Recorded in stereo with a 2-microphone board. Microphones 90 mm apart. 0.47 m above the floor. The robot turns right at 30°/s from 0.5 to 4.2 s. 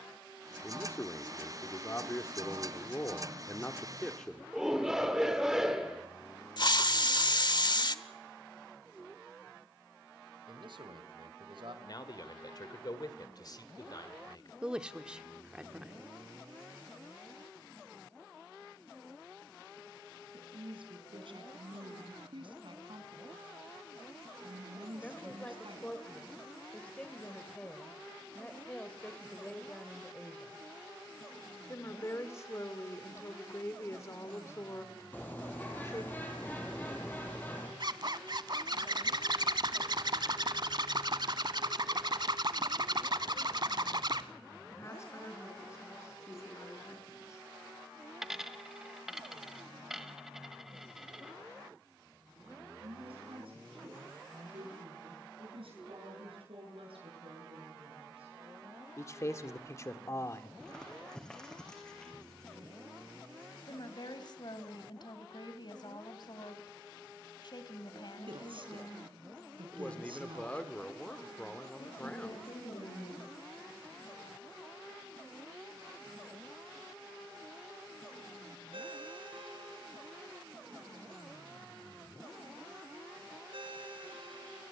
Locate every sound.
0.6 s a man speaking: 25° left (ahead or behind), 1.1 m; by 4.4 s 10° left (ahead or behind), 1.1 m
4.5 s a shout: 5° right (ahead or behind), 1.4 m
6.6 s a hiss: 55° left (ahead or behind), 1.0 m
10.5 s a man speaking: 65° right (ahead or behind), 2 m
11.8 s a man speaking: 45° left (ahead or behind), 1.8 m
14.6 s a woman speaking: 10° right (ahead or behind), 1.0 m
20.3 s a woman speaking: 65° right (ahead or behind), 4 m
25.0 s a woman speaking: 15° left (ahead or behind), 1.6 m
31.7 s a woman speaking: 30° left (ahead or behind), 1.5 m
35.1 s a bird: 20° left (ahead or behind), 4.5 m
37.8 s a zipper: 55° right (ahead or behind), 1.0 m
44.7 s a woman speaking: 30° left (ahead or behind), 5.5 m
48.2 s a dropped coin: 5° right (ahead or behind), 1.1 m
52.8 s a woman speaking: 80° right, 8.5 m
59.0 s a man speaking: 35° left (ahead or behind), 1.3 m
60.6 s crumpling: 10° left (ahead or behind), 6 m
63.7 s a woman speaking: 55° left (ahead or behind), 2.5 m
68.3 s a woman speaking: 70° right (ahead or behind), 4.5 m
69.7 s a man speaking: 15° left (ahead or behind), 1.4 m
71.8 s a woman speaking: 85° left, 9 m
78.7 s a ringtone: 70° right (ahead or behind), 2 m